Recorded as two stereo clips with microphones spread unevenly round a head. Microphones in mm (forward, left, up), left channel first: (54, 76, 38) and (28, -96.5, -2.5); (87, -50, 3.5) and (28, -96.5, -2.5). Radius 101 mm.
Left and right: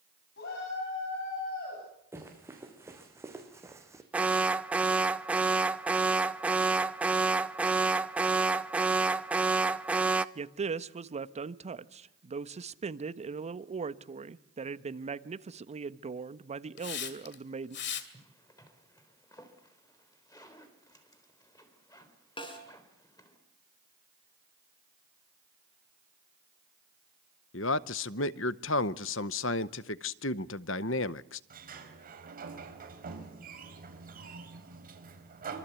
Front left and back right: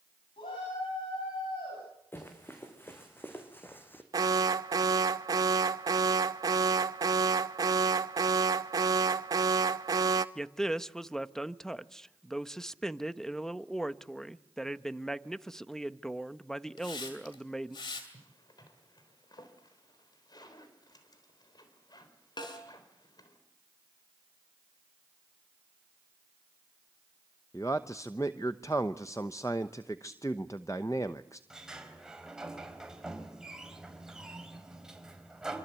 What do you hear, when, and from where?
0.4 s a shout: 60° left, 9 m
2.1 s running footsteps: 20° right, 6.5 m
4.1 s an alarm: 170° right, 0.5 m
10.3 s a man speaking: 45° right, 1.2 m
16.8 s a hiss: 75° left, 2.5 m
18.1 s a zipper: 10° left, 4 m
22.4 s a snare drum: 20° left, 6.5 m
27.5 s a man speaking: 115° left, 0.7 m
31.5 s a sliding door: 60° right, 5 m